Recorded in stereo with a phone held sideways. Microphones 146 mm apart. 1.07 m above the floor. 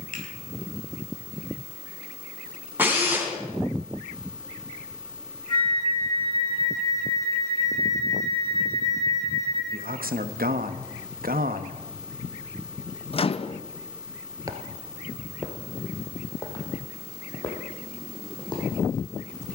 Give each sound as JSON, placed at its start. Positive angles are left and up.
{"t": 0.1, "sound": "a finger snap", "side_deg": 70, "distance_m": 3.5}
{"t": 2.8, "sound": "a drill", "side_deg": -15, "distance_m": 4.0}
{"t": 5.5, "sound": "a flute", "side_deg": 30, "distance_m": 6.0}
{"t": 9.7, "sound": "a man speaking", "side_deg": -85, "distance_m": 0.9}
{"t": 13.1, "sound": "a microwave", "side_deg": 40, "distance_m": 0.5}
{"t": 14.5, "sound": "footsteps", "side_deg": -25, "distance_m": 1.3}